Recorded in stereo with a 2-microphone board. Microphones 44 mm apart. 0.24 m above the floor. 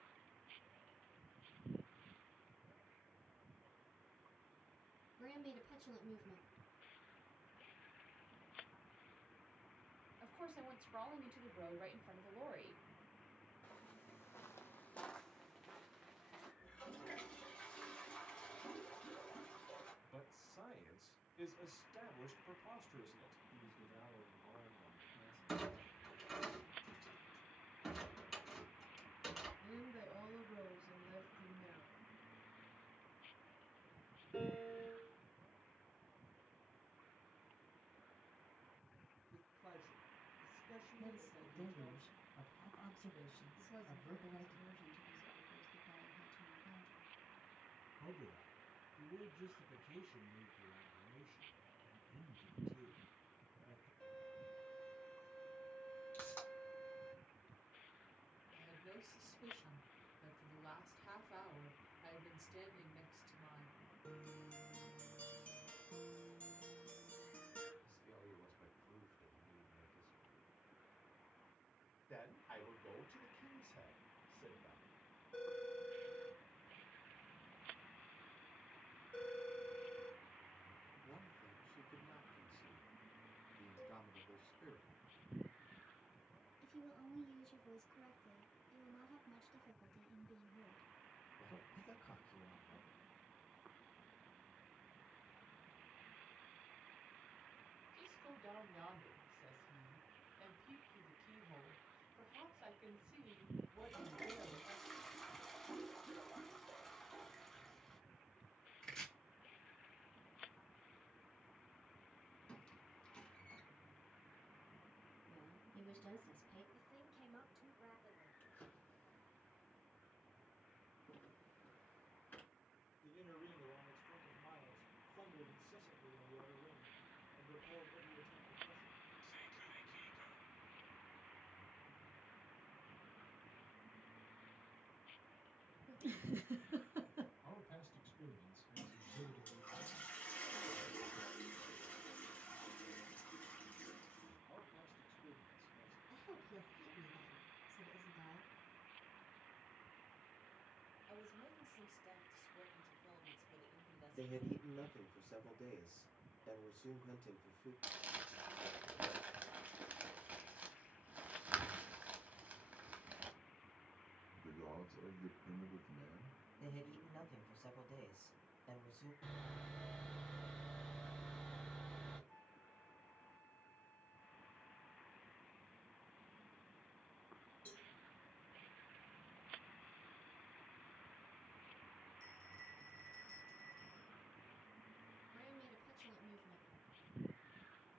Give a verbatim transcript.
Graham made a petulant movement. Of course, I went sprawling into the road right in front of the lorry. But science is established preposterousness. Use the valor of all men. Then they all arose and left Prunella. With pleasure. Especially Let's finish our pop observations of verbal diversion to these articles that Violet had to encounter. Over that, the word justification made for admiration, and envy too. I thought I had no suspicion that for the last half hour I had been standing next to my... This failure was but proof that he knew no history. Then I will go to the King's Head, said Violet. One thing she could not conceal, the indomitable spirit. If you will only use your voice correctly, you will not have much difficulty in being heard. Well, what the cock you are, Hope? Just go down yonder, says he, and peep through the keyhole. Perhaps I can see what you barely have. Well, it was just as Peg. The thing came up too rapidly. The inner ring along its front of Miles thundered incessantly on the outer ring, and repelled every attempt to crush it. Think they can't come. Our past experience has exhibited Our past experience has I hope he'll hate me then, said Isabella. I was making some stuff to split into filaments for the incandescent. They had eaten nothing for several days, and were soon hunting for food. The gods of the primitive man? They had eaten nothing for several days, and were soon... Graham made a petulant movement.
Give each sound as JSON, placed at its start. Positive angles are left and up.
{"t": 5.2, "sound": "a woman speaking", "side_deg": 0, "distance_m": 2.5}
{"t": 10.2, "sound": "a woman speaking", "side_deg": -30, "distance_m": 1.1}
{"t": 13.6, "sound": "footsteps", "side_deg": 45, "distance_m": 1.3}
{"t": 16.6, "sound": "a toilet flushing", "side_deg": 30, "distance_m": 1.3}
{"t": 20.0, "sound": "a man speaking", "side_deg": 0, "distance_m": 1.1}
{"t": 23.5, "sound": "a man speaking", "side_deg": 20, "distance_m": 1.7}
{"t": 25.5, "sound": "a clunk", "side_deg": 0, "distance_m": 2.5}
{"t": 29.6, "sound": "a woman speaking", "side_deg": -25, "distance_m": 1.5}
{"t": 34.3, "sound": "a piano", "side_deg": 20, "distance_m": 1.9}
{"t": 39.3, "sound": "a woman speaking", "side_deg": -30, "distance_m": 1.3}
{"t": 41.0, "sound": "a man speaking", "side_deg": 20, "distance_m": 1.4}
{"t": 43.6, "sound": "a woman speaking", "side_deg": 25, "distance_m": 1.4}
{"t": 48.0, "sound": "a man speaking", "side_deg": -15, "distance_m": 1.5}
{"t": 54.0, "sound": "a violin", "side_deg": 15, "distance_m": 2.0}
{"t": 56.1, "sound": "a pop", "side_deg": 55, "distance_m": 2.5}
{"t": 58.5, "sound": "a woman speaking", "side_deg": 5, "distance_m": 1.1}
{"t": 64.0, "sound": "a guitar", "side_deg": 30, "distance_m": 0.7}
{"t": 67.8, "sound": "a man speaking", "side_deg": 35, "distance_m": 2.0}
{"t": 72.1, "sound": "a man speaking", "side_deg": 45, "distance_m": 2.0}
{"t": 75.3, "sound": "a phone ringing", "side_deg": 35, "distance_m": 1.7}
{"t": 81.0, "sound": "a man speaking", "side_deg": 30, "distance_m": 1.8}
{"t": 83.8, "sound": "a cowbell", "side_deg": 70, "distance_m": 1.3}
{"t": 86.6, "sound": "a woman speaking", "side_deg": 15, "distance_m": 2.0}
{"t": 91.4, "sound": "a man speaking", "side_deg": 50, "distance_m": 1.5}
{"t": 97.8, "sound": "a woman speaking", "side_deg": -25, "distance_m": 1.3}
{"t": 103.8, "sound": "a toilet flushing", "side_deg": 10, "distance_m": 0.7}
{"t": 108.8, "sound": "chopping", "side_deg": 15, "distance_m": 1.4}
{"t": 112.5, "sound": "a squeak", "side_deg": 20, "distance_m": 0.7}
{"t": 115.3, "sound": "a woman speaking", "side_deg": 35, "distance_m": 1.8}
{"t": 116.7, "sound": "a woman speaking", "side_deg": -5, "distance_m": 1.1}
{"t": 118.4, "sound": "a drawer", "side_deg": 45, "distance_m": 1.9}
{"t": 123.0, "sound": "a man speaking", "side_deg": 25, "distance_m": 2.5}
{"t": 129.2, "sound": "whispering", "side_deg": 20, "distance_m": 2.0}
{"t": 135.9, "sound": "a giggle", "side_deg": -65, "distance_m": 0.5}
{"t": 137.4, "sound": "a man speaking", "side_deg": 35, "distance_m": 1.4}
{"t": 138.8, "sound": "a toilet flushing", "side_deg": 40, "distance_m": 1.3}
{"t": 144.5, "sound": "a man speaking", "side_deg": 30, "distance_m": 1.9}
{"t": 146.1, "sound": "a woman speaking", "side_deg": 0, "distance_m": 2.0}
{"t": 151.1, "sound": "a woman speaking", "side_deg": 15, "distance_m": 1.4}
{"t": 154.2, "sound": "a man speaking", "side_deg": 30, "distance_m": 2.5}
{"t": 157.8, "sound": "crumpling", "side_deg": -40, "distance_m": 0.6}
{"t": 164.4, "sound": "a man speaking", "side_deg": 25, "distance_m": 1.0}
{"t": 166.6, "sound": "a man speaking", "side_deg": 40, "distance_m": 2.5}
{"t": 169.2, "sound": "sawing", "side_deg": 20, "distance_m": 2.5}
{"t": 172.3, "sound": "a flute", "side_deg": 40, "distance_m": 1.2}
{"t": 177.7, "sound": "a cowbell", "side_deg": 45, "distance_m": 2.5}
{"t": 182.2, "sound": "a bell", "side_deg": 15, "distance_m": 1.9}
{"t": 185.3, "sound": "a woman speaking", "side_deg": 0, "distance_m": 3.0}